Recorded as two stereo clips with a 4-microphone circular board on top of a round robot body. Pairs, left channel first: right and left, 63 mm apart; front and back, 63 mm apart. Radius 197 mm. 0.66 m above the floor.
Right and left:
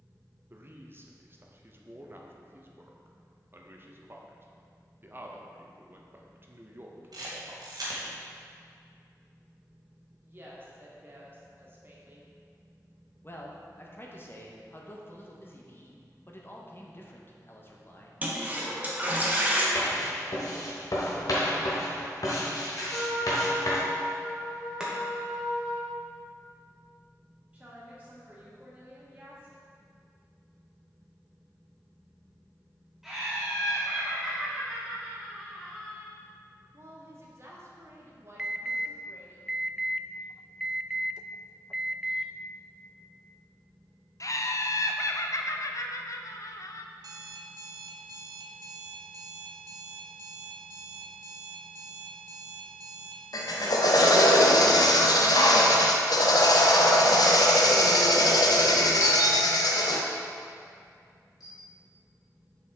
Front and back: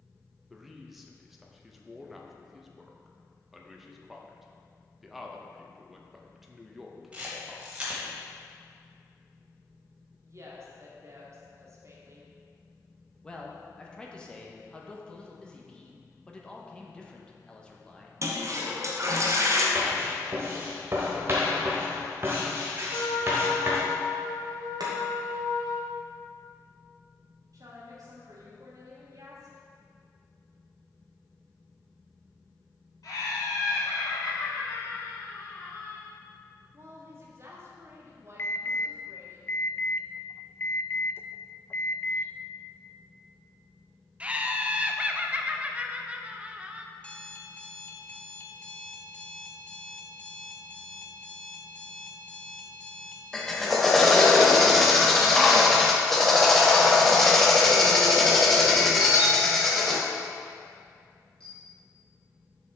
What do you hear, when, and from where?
0.5 s a man speaking: 95° left, 1.1 m
7.1 s a camera shutter: 105° left, 1.4 m
10.2 s a woman speaking: 140° left, 1.7 m
13.2 s a man speaking: 70° right, 1.3 m
18.2 s a toilet flushing: 150° left, 1.4 m
19.8 s writing: 120° right, 0.9 m
22.9 s a trumpet: 15° right, 0.6 m
24.8 s chopping: 170° left, 1.0 m
27.5 s a woman speaking: 160° left, 1.4 m
33.0 s laughter: 5° left, 1.3 m
36.7 s a woman speaking: 135° left, 1.6 m
38.4 s an alarm: 20° left, 0.6 m
44.2 s laughter: 110° right, 0.8 m
47.0 s an alarm clock: 70° left, 0.8 m
53.3 s a drill: 85° right, 1.0 m
59.0 s a doorbell: 110° right, 2.5 m
61.4 s a dropped coin: 80° right, 0.7 m